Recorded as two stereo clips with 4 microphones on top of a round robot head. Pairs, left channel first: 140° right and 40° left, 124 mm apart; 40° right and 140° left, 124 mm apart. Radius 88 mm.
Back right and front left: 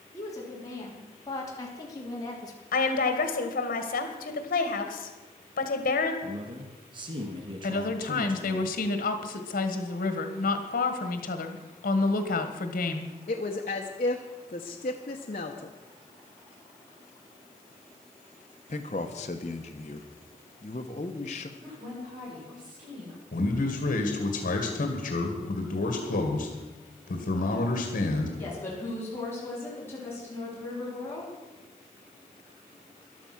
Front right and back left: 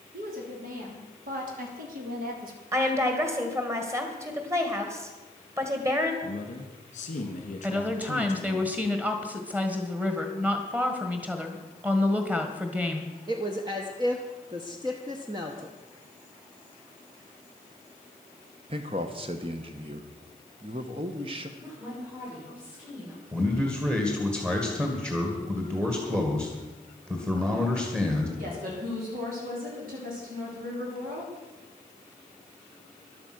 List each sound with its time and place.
0.1 s a woman speaking: 155° left, 3.5 m
2.7 s a woman speaking: 150° right, 2.0 m
6.2 s a man speaking: 5° right, 2.5 m
7.6 s a woman speaking: 140° right, 1.6 m
13.3 s a woman speaking: 160° right, 0.9 m
18.7 s a man speaking: 175° right, 1.0 m
21.6 s a woman speaking: 60° left, 7.5 m
23.3 s a man speaking: 150° right, 1.9 m
28.4 s a woman speaking: 145° left, 5 m